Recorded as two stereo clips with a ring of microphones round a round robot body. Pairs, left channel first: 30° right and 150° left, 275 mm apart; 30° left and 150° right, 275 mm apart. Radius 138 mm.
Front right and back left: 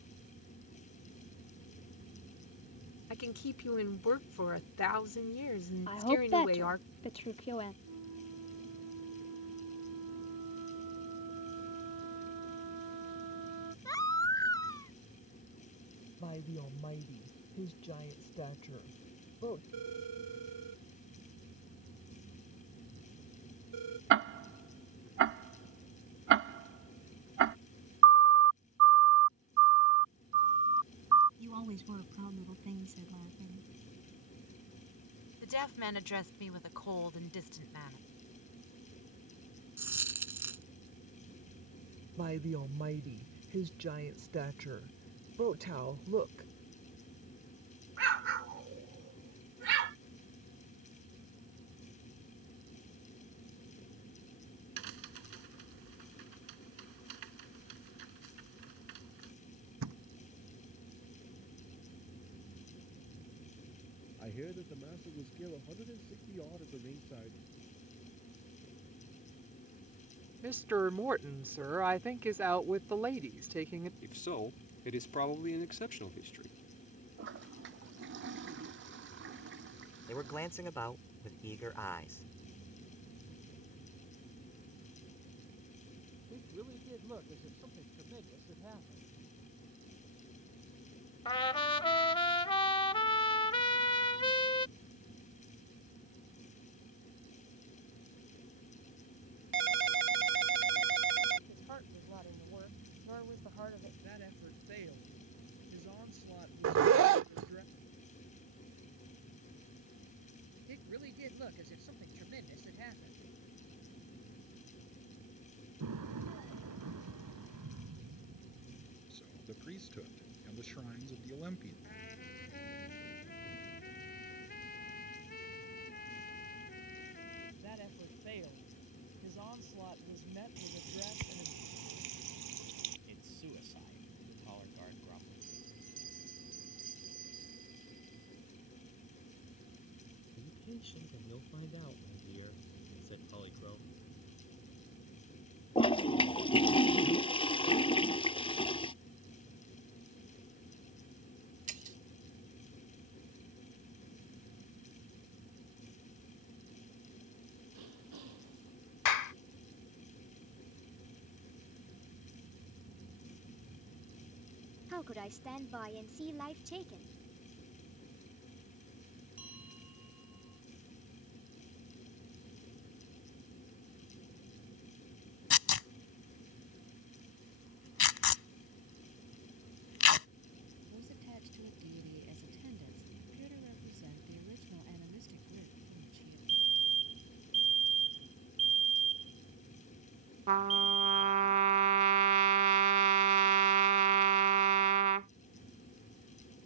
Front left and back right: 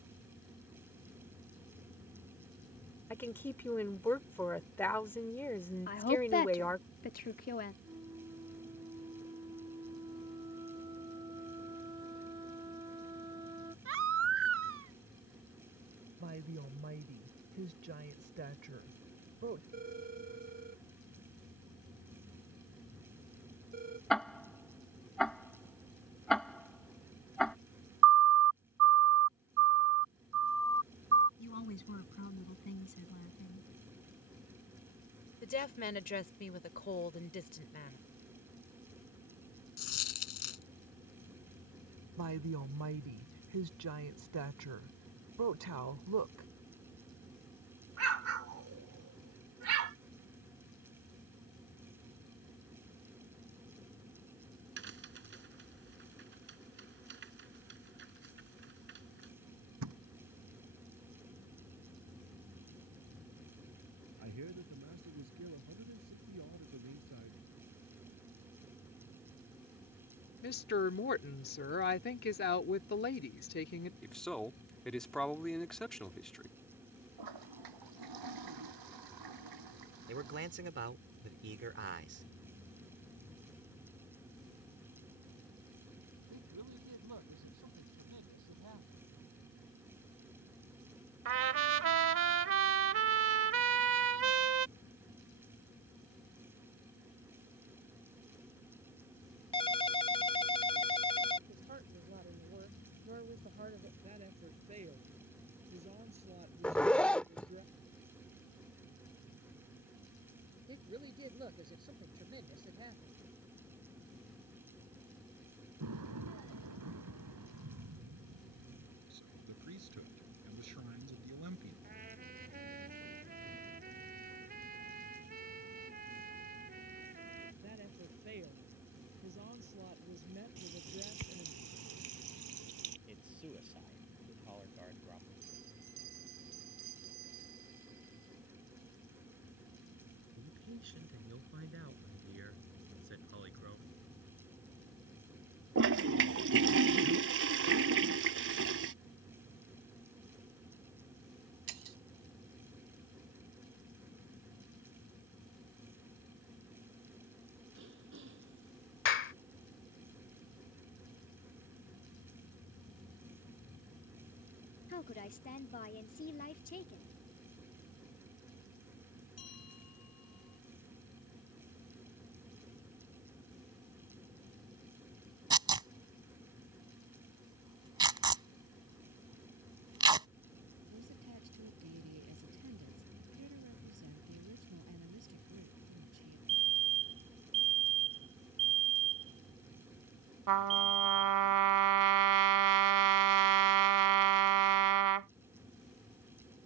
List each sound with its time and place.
3.1 s a woman speaking: 50° right
5.9 s a woman speaking: 20° left
7.8 s a flute: 135° left
13.8 s a baby crying: 110° right
16.2 s a woman speaking: 95° right
19.7 s a phone ringing: 150° left
24.1 s ticking: 120° left
28.0 s a siren: 170° right; by 31.3 s 160° left
31.4 s a woman speaking: 80° left
35.4 s a woman speaking: 30° right
39.8 s a dropped coin: 70° left
42.2 s a woman speaking: 155° right
48.0 s an explosion: 175° right
54.8 s a crack: 160° left
59.8 s a thud: straight behind
64.2 s a man speaking: 115° right
70.4 s a woman speaking: 70° left
74.0 s a man speaking: 55° right
77.2 s a toilet flushing: 160° right
80.1 s a man speaking: 110° right
86.3 s a woman speaking: 125° right
91.2 s a trumpet: 105° right
99.5 s a ringtone: 100° left
101.5 s a woman speaking: 150° left
104.0 s a woman speaking: 140° left
106.6 s a zipper: 115° left
110.7 s a woman speaking: 135° left
115.8 s an explosion: straight behind
119.1 s a man speaking: 120° right
121.8 s a trumpet: 90° right
127.6 s a woman speaking: 155° left
130.6 s a running tap: 170° left
133.1 s a man speaking: 125° left
135.4 s a bell: 150° right
140.4 s a man speaking: 100° right
145.8 s a toilet flushing: 100° right
151.7 s breaking glass: 145° right
157.7 s throat clearing: 160° left
159.1 s a clap: 15° right
164.9 s a woman speaking: 65° left
169.4 s a bell: 65° left
175.5 s tearing paper: 75° right
180.9 s a woman speaking: 175° left
186.5 s a fire alarm: 145° right
190.5 s a trumpet: 150° right